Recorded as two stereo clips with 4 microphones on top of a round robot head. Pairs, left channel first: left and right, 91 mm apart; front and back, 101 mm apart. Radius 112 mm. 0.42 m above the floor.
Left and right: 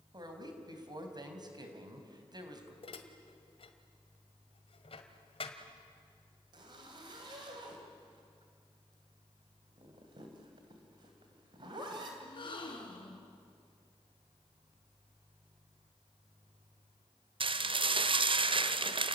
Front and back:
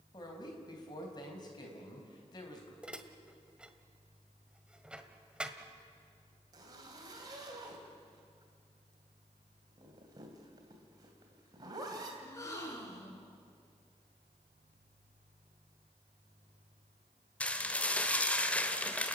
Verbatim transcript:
For a week before Thanksgiving, there was...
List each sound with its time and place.
0.1 s a woman speaking: 50° right, 4 m
2.8 s dishes clattering: 100° left, 1.9 m
6.5 s a zipper: 125° right, 3 m
12.2 s a gasp: 60° left, 4.5 m
17.4 s dishes clattering: 80° right, 1.2 m